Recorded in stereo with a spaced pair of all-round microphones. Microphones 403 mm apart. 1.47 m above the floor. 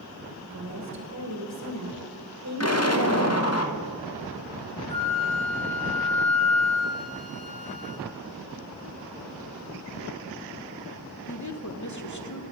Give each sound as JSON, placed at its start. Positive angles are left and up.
{"t": 0.4, "sound": "a woman speaking", "side_deg": -40, "distance_m": 1.3}
{"t": 2.6, "sound": "an explosion", "side_deg": 40, "distance_m": 0.8}
{"t": 4.9, "sound": "a flute", "side_deg": -70, "distance_m": 1.3}
{"t": 11.3, "sound": "a woman speaking", "side_deg": 45, "distance_m": 0.9}